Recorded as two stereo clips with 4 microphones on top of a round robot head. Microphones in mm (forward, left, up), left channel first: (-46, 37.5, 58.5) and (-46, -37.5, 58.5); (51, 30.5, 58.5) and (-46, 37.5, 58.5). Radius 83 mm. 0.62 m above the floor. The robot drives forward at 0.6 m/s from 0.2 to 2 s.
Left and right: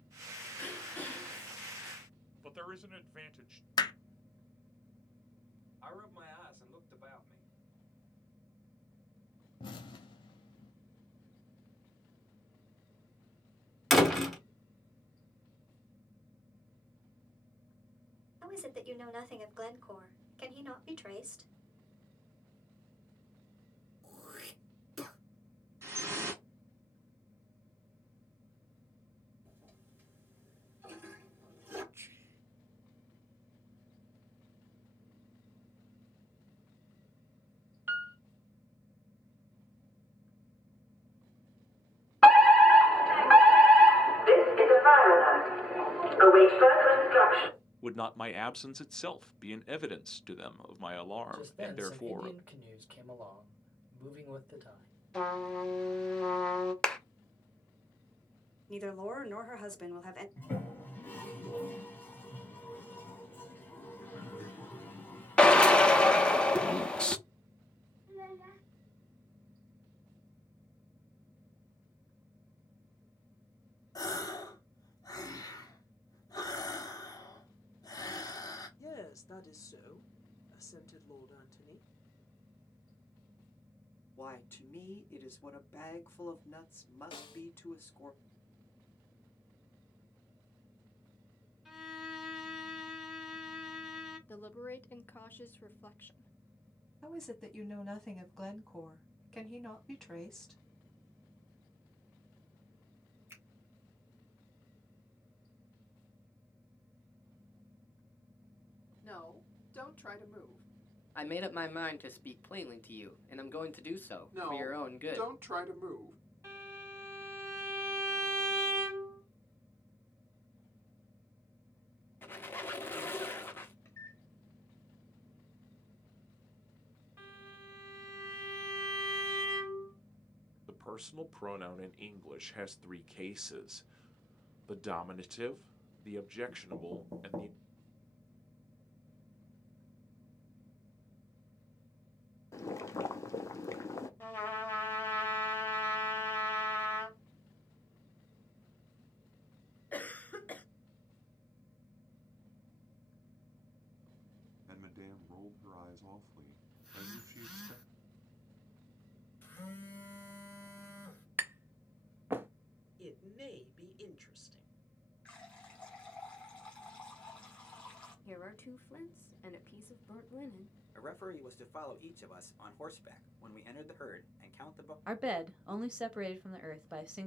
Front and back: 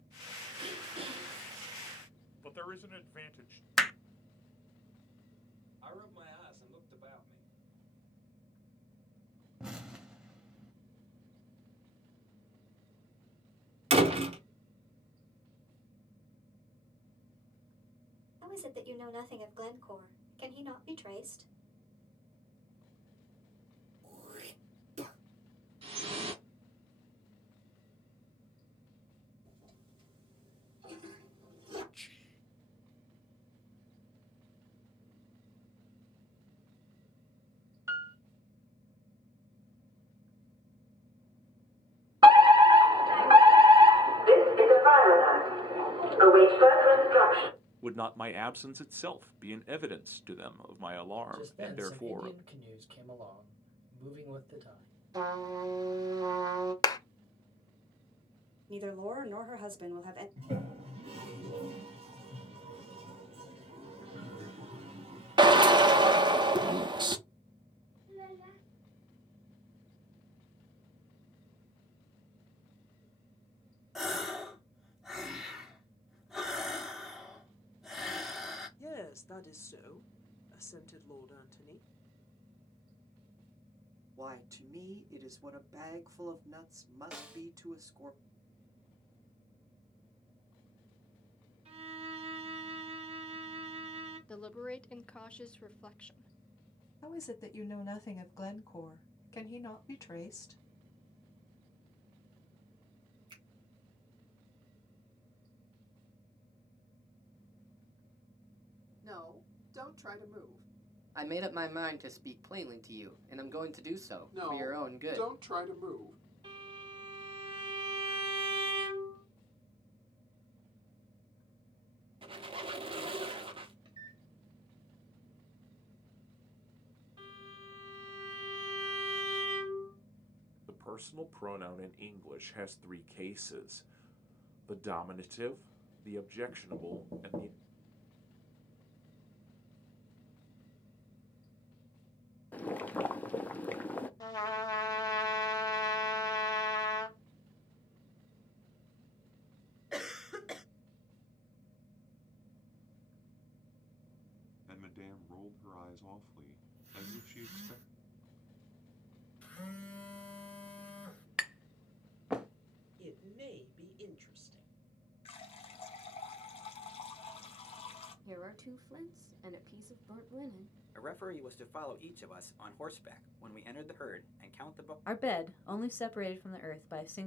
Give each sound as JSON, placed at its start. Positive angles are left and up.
{"t": 0.6, "sound": "throat clearing", "azimuth_deg": 155, "distance_m": 1.0}
{"t": 2.4, "sound": "a man speaking", "azimuth_deg": -20, "distance_m": 0.6}
{"t": 3.8, "sound": "hammering", "azimuth_deg": 85, "distance_m": 0.7}
{"t": 5.8, "sound": "a man speaking", "azimuth_deg": -155, "distance_m": 2.0}
{"t": 9.6, "sound": "an explosion", "azimuth_deg": 95, "distance_m": 0.6}
{"t": 13.9, "sound": "a door slam", "azimuth_deg": 180, "distance_m": 1.2}
{"t": 18.4, "sound": "a woman speaking", "azimuth_deg": -170, "distance_m": 2.5}
{"t": 24.0, "sound": "throat clearing", "azimuth_deg": 180, "distance_m": 1.4}
{"t": 25.8, "sound": "dripping", "azimuth_deg": -145, "distance_m": 2.0}
{"t": 29.4, "sound": "a toilet flushing", "azimuth_deg": -150, "distance_m": 2.5}
{"t": 31.9, "sound": "whispering", "azimuth_deg": -90, "distance_m": 0.6}
{"t": 37.9, "sound": "a piano", "azimuth_deg": -140, "distance_m": 1.0}
{"t": 42.2, "sound": "a fire alarm", "azimuth_deg": 175, "distance_m": 2.5}
{"t": 47.8, "sound": "a man speaking", "azimuth_deg": 160, "distance_m": 0.5}
{"t": 51.3, "sound": "a man speaking", "azimuth_deg": -160, "distance_m": 2.0}
{"t": 55.1, "sound": "a trumpet", "azimuth_deg": 165, "distance_m": 1.3}
{"t": 56.8, "sound": "a clap", "azimuth_deg": 15, "distance_m": 0.6}
{"t": 58.7, "sound": "a woman speaking", "azimuth_deg": 175, "distance_m": 1.8}
{"t": 60.4, "sound": "a toilet flushing", "azimuth_deg": 160, "distance_m": 1.5}
{"t": 65.4, "sound": "a drill", "azimuth_deg": 165, "distance_m": 0.8}
{"t": 68.1, "sound": "a child speaking", "azimuth_deg": -150, "distance_m": 1.9}
{"t": 74.0, "sound": "a gasp", "azimuth_deg": 90, "distance_m": 1.3}
{"t": 78.8, "sound": "a woman speaking", "azimuth_deg": 55, "distance_m": 1.0}
{"t": 84.2, "sound": "a woman speaking", "azimuth_deg": 140, "distance_m": 1.1}
{"t": 87.1, "sound": "a snare drum", "azimuth_deg": 95, "distance_m": 0.9}
{"t": 91.7, "sound": "a violin", "azimuth_deg": -175, "distance_m": 3.0}
{"t": 94.3, "sound": "a woman speaking", "azimuth_deg": 65, "distance_m": 0.6}
{"t": 97.0, "sound": "a woman speaking", "azimuth_deg": 10, "distance_m": 1.0}
{"t": 103.3, "sound": "a finger snap", "azimuth_deg": -145, "distance_m": 2.0}
{"t": 109.0, "sound": "a woman speaking", "azimuth_deg": 150, "distance_m": 1.4}
{"t": 111.2, "sound": "a man speaking", "azimuth_deg": 140, "distance_m": 1.0}
{"t": 114.3, "sound": "a woman speaking", "azimuth_deg": -150, "distance_m": 2.5}
{"t": 116.4, "sound": "a violin", "azimuth_deg": -140, "distance_m": 2.5}
{"t": 122.2, "sound": "a squeak", "azimuth_deg": 155, "distance_m": 0.9}
{"t": 123.8, "sound": "a microwave", "azimuth_deg": 145, "distance_m": 1.3}
{"t": 127.2, "sound": "a violin", "azimuth_deg": -145, "distance_m": 2.5}
{"t": 130.7, "sound": "a man speaking", "azimuth_deg": -165, "distance_m": 0.5}
{"t": 136.5, "sound": "knocking", "azimuth_deg": -140, "distance_m": 2.5}
{"t": 142.5, "sound": "boiling", "azimuth_deg": 65, "distance_m": 0.6}
{"t": 144.2, "sound": "a trumpet", "azimuth_deg": 35, "distance_m": 1.1}
{"t": 149.9, "sound": "a cough", "azimuth_deg": 100, "distance_m": 0.5}
{"t": 154.7, "sound": "a man speaking", "azimuth_deg": -105, "distance_m": 0.7}
{"t": 156.8, "sound": "a phone buzzing", "azimuth_deg": -175, "distance_m": 2.5}
{"t": 159.4, "sound": "a phone buzzing", "azimuth_deg": 60, "distance_m": 1.3}
{"t": 161.4, "sound": "tapping", "azimuth_deg": -115, "distance_m": 0.6}
{"t": 163.0, "sound": "a woman speaking", "azimuth_deg": -175, "distance_m": 2.5}
{"t": 165.2, "sound": "a running tap", "azimuth_deg": 15, "distance_m": 0.9}
{"t": 168.2, "sound": "a woman speaking", "azimuth_deg": 140, "distance_m": 1.0}
{"t": 170.9, "sound": "a man speaking", "azimuth_deg": 55, "distance_m": 1.0}
{"t": 175.1, "sound": "a woman speaking", "azimuth_deg": -35, "distance_m": 0.6}